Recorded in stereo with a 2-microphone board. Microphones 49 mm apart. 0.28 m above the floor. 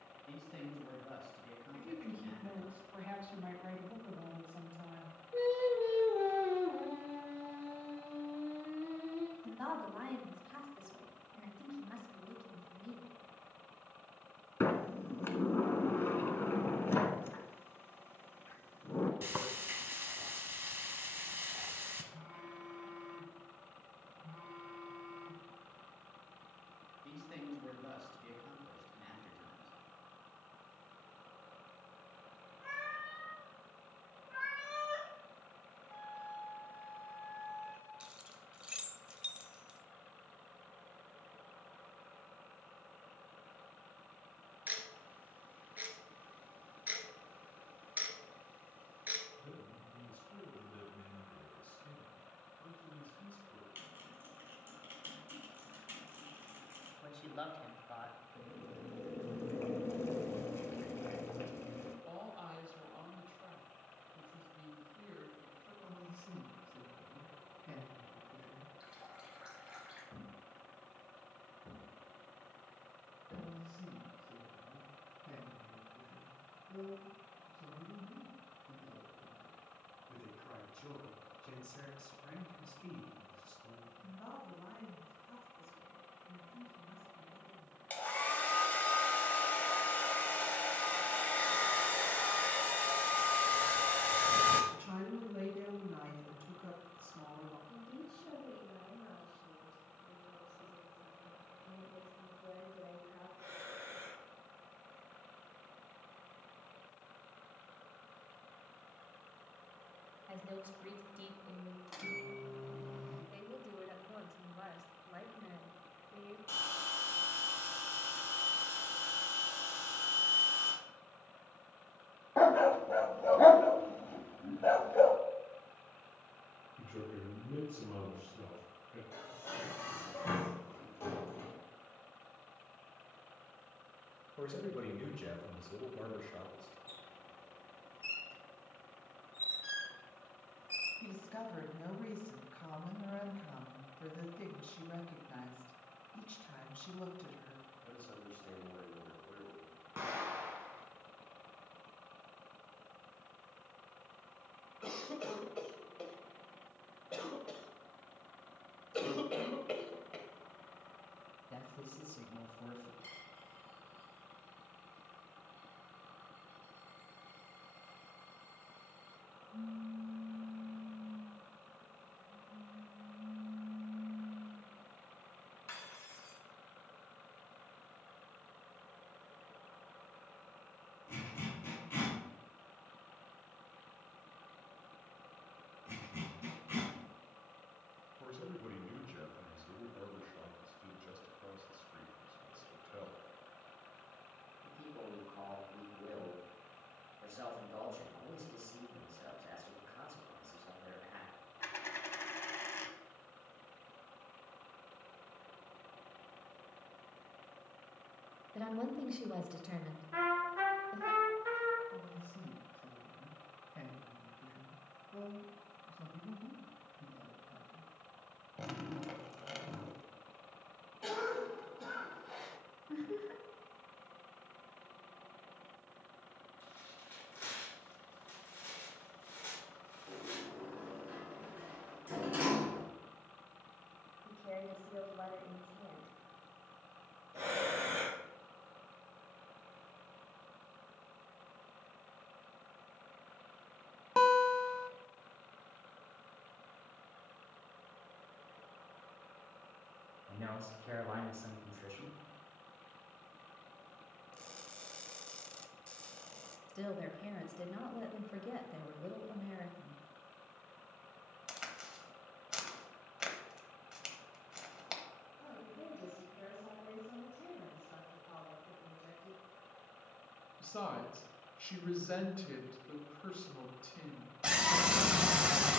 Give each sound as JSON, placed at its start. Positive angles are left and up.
{"t": 0.3, "sound": "a man speaking", "side_deg": 10, "distance_m": 1.5}
{"t": 1.7, "sound": "a woman speaking", "side_deg": -30, "distance_m": 2.0}
{"t": 5.3, "sound": "singing", "side_deg": -50, "distance_m": 2.5}
{"t": 9.4, "sound": "a woman speaking", "side_deg": -25, "distance_m": 2.0}
{"t": 14.6, "sound": "a sliding door", "side_deg": 55, "distance_m": 0.7}
{"t": 19.2, "sound": "frying", "side_deg": -55, "distance_m": 0.8}
{"t": 22.1, "sound": "a phone buzzing", "side_deg": -30, "distance_m": 1.7}
{"t": 27.0, "sound": "a man speaking", "side_deg": -10, "distance_m": 3.5}
{"t": 32.6, "sound": "a cat meowing", "side_deg": -15, "distance_m": 2.5}
{"t": 35.9, "sound": "a flute", "side_deg": 55, "distance_m": 1.8}
{"t": 38.0, "sound": "keys jangling", "side_deg": -20, "distance_m": 0.7}
{"t": 44.7, "sound": "ticking", "side_deg": -40, "distance_m": 1.3}
{"t": 49.4, "sound": "a man speaking", "side_deg": 30, "distance_m": 2.5}
{"t": 53.8, "sound": "typing on a keyboard", "side_deg": -50, "distance_m": 2.0}
{"t": 57.0, "sound": "a man speaking", "side_deg": 15, "distance_m": 1.6}
{"t": 58.4, "sound": "boiling", "side_deg": 65, "distance_m": 1.0}
{"t": 62.0, "sound": "a woman speaking", "side_deg": -30, "distance_m": 1.5}
{"t": 65.8, "sound": "a man speaking", "side_deg": -30, "distance_m": 2.5}
{"t": 68.8, "sound": "a running tap", "side_deg": -20, "distance_m": 3.0}
{"t": 70.1, "sound": "a thud", "side_deg": 55, "distance_m": 2.5}
{"t": 73.3, "sound": "a man speaking", "side_deg": -5, "distance_m": 4.5}
{"t": 80.1, "sound": "a man speaking", "side_deg": 20, "distance_m": 3.0}
{"t": 84.0, "sound": "a woman speaking", "side_deg": 75, "distance_m": 3.0}
{"t": 87.9, "sound": "a hair dryer", "side_deg": 40, "distance_m": 1.2}
{"t": 94.7, "sound": "a woman speaking", "side_deg": -45, "distance_m": 2.5}
{"t": 97.7, "sound": "a woman speaking", "side_deg": 20, "distance_m": 3.0}
{"t": 103.4, "sound": "breathing", "side_deg": -75, "distance_m": 3.5}
{"t": 110.3, "sound": "a woman speaking", "side_deg": -35, "distance_m": 1.2}
{"t": 111.9, "sound": "a microwave", "side_deg": -5, "distance_m": 1.7}
{"t": 113.3, "sound": "a woman speaking", "side_deg": -10, "distance_m": 0.9}
{"t": 116.5, "sound": "a bell", "side_deg": 60, "distance_m": 2.5}
{"t": 122.4, "sound": "a dog barking", "side_deg": 45, "distance_m": 0.5}
{"t": 126.8, "sound": "a man speaking", "side_deg": 30, "distance_m": 4.0}
{"t": 129.1, "sound": "dishes clattering", "side_deg": 60, "distance_m": 4.5}
{"t": 134.4, "sound": "a man speaking", "side_deg": 20, "distance_m": 1.1}
{"t": 136.9, "sound": "a squeak", "side_deg": -70, "distance_m": 4.0}
{"t": 141.0, "sound": "a woman speaking", "side_deg": 30, "distance_m": 1.2}
{"t": 147.8, "sound": "a man speaking", "side_deg": 35, "distance_m": 1.6}
{"t": 150.0, "sound": "an explosion", "side_deg": -65, "distance_m": 1.8}
{"t": 154.8, "sound": "a cough", "side_deg": 20, "distance_m": 1.0}
{"t": 161.5, "sound": "a man speaking", "side_deg": 40, "distance_m": 1.3}
{"t": 163.0, "sound": "a dropped coin", "side_deg": 50, "distance_m": 4.0}
{"t": 169.5, "sound": "a pop", "side_deg": -55, "distance_m": 0.7}
{"t": 175.7, "sound": "cutlery clinking", "side_deg": 70, "distance_m": 2.0}
{"t": 181.1, "sound": "a zipper", "side_deg": 55, "distance_m": 4.5}
{"t": 185.9, "sound": "a zipper", "side_deg": -65, "distance_m": 4.0}
{"t": 188.2, "sound": "a man speaking", "side_deg": -30, "distance_m": 1.2}
{"t": 194.6, "sound": "a man speaking", "side_deg": -75, "distance_m": 4.5}
{"t": 201.6, "sound": "a dropped coin", "side_deg": 65, "distance_m": 0.7}
{"t": 208.6, "sound": "a woman speaking", "side_deg": -20, "distance_m": 0.9}
{"t": 210.1, "sound": "a trumpet", "side_deg": -75, "distance_m": 3.0}
{"t": 211.9, "sound": "a man speaking", "side_deg": 40, "distance_m": 1.7}
{"t": 218.6, "sound": "dripping", "side_deg": 0, "distance_m": 0.9}
{"t": 221.0, "sound": "a cough", "side_deg": 5, "distance_m": 1.2}
{"t": 222.9, "sound": "laughter", "side_deg": 10, "distance_m": 1.4}
{"t": 226.6, "sound": "tearing paper", "side_deg": 45, "distance_m": 3.5}
{"t": 230.1, "sound": "a sliding door", "side_deg": -35, "distance_m": 3.0}
{"t": 234.2, "sound": "a woman speaking", "side_deg": 35, "distance_m": 1.2}
{"t": 237.3, "sound": "breathing", "side_deg": -75, "distance_m": 3.5}
{"t": 244.2, "sound": "a guitar", "side_deg": 15, "distance_m": 0.6}
{"t": 250.3, "sound": "a man speaking", "side_deg": -65, "distance_m": 3.0}
{"t": 254.3, "sound": "crushing", "side_deg": 25, "distance_m": 0.6}
{"t": 256.7, "sound": "a woman speaking", "side_deg": 20, "distance_m": 1.0}
{"t": 261.5, "sound": "a crack", "side_deg": -15, "distance_m": 1.1}
{"t": 265.4, "sound": "a woman speaking", "side_deg": 60, "distance_m": 3.0}
{"t": 270.6, "sound": "a woman speaking", "side_deg": 30, "distance_m": 1.4}
{"t": 274.4, "sound": "a scream", "side_deg": -25, "distance_m": 1.1}